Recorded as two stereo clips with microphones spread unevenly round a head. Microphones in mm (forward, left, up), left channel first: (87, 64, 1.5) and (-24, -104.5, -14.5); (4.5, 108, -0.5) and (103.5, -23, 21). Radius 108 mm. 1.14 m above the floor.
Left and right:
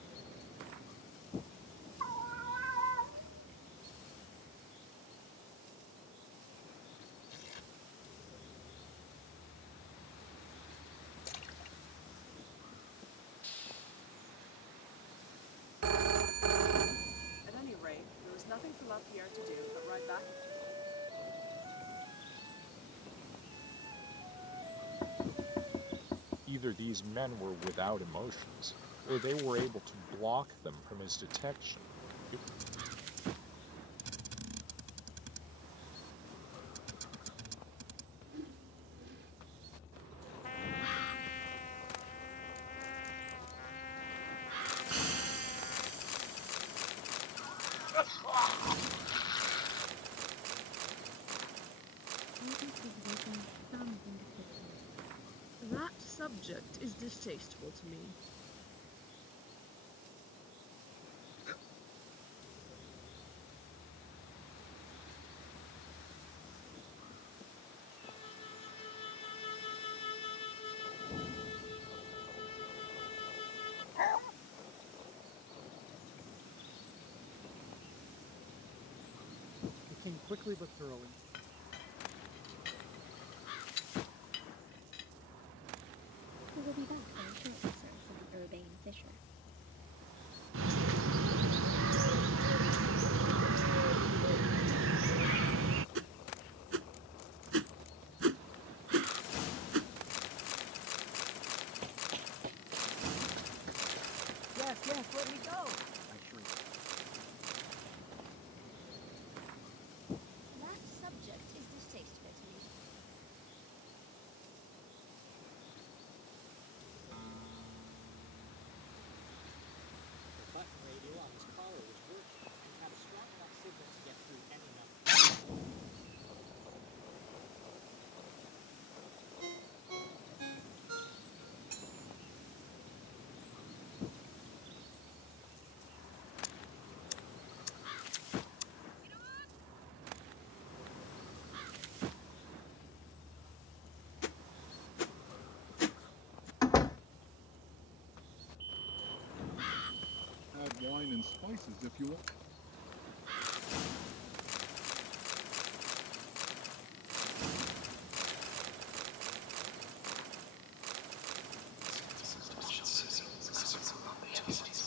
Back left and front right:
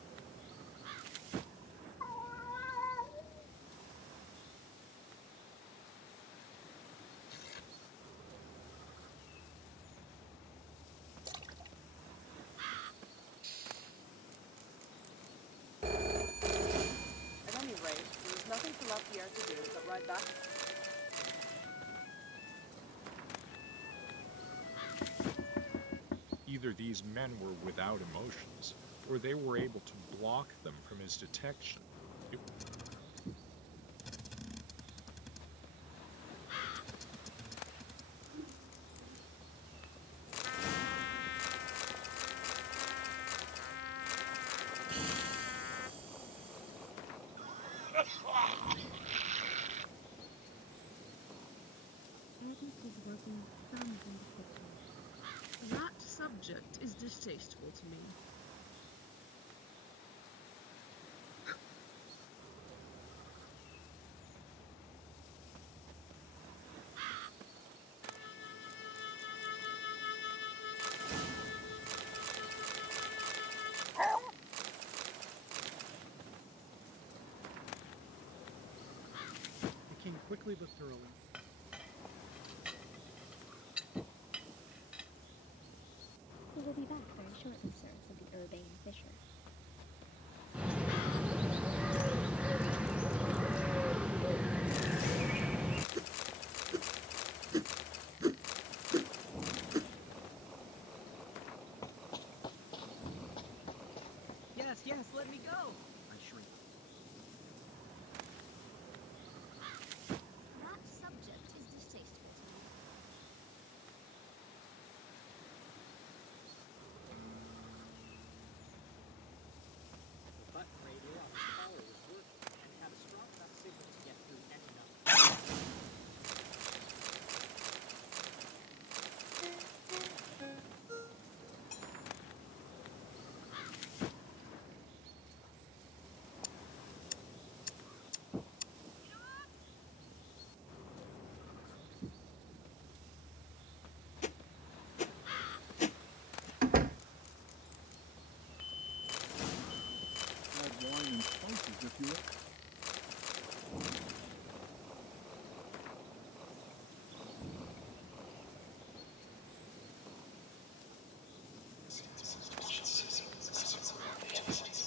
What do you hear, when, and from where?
2.0 s a scream: 150° right
7.3 s tearing paper: 105° left
11.2 s a splash: 10° left
13.4 s a hiss: 25° right
15.8 s a phone ringing: 115° right
17.5 s a woman speaking: 40° left
19.3 s a flute: 165° left
25.0 s knocking: 130° left
26.5 s a man speaking: 55° right
32.5 s a camera shutter: 140° right
38.3 s a whoosh: 90° right
40.4 s a trumpet: 115° left
44.9 s a hiss: 120° right
47.4 s a cough: 15° right
52.4 s a woman speaking: 175° right
55.6 s a woman speaking: 145° left
61.5 s breathing: 115° left
68.0 s a violin: 125° left
74.0 s a dog barking: 30° left
79.9 s a man speaking: 55° right
81.3 s a clink: 30° left
86.5 s a woman speaking: 175° right
90.5 s a bird: 140° right
96.0 s a whoosh: 120° right
101.8 s running footsteps: 160° right; by 105.6 s 165° right
104.6 s a man speaking: 155° left
110.5 s a woman speaking: 70° right
117.1 s a guitar: 100° right
120.4 s a man speaking: straight behind
125.1 s a zipper: 65° left
129.4 s a ringtone: 130° right
131.7 s cutlery clinking: 175° right
136.4 s ticking: 95° left
139.0 s a shout: 80° right
144.2 s a whoosh: 80° left
146.6 s a door slam: 15° right
148.6 s a fire alarm: 170° right
150.5 s a man speaking: 85° right
152.3 s tapping: 160° right
161.9 s whispering: 80° left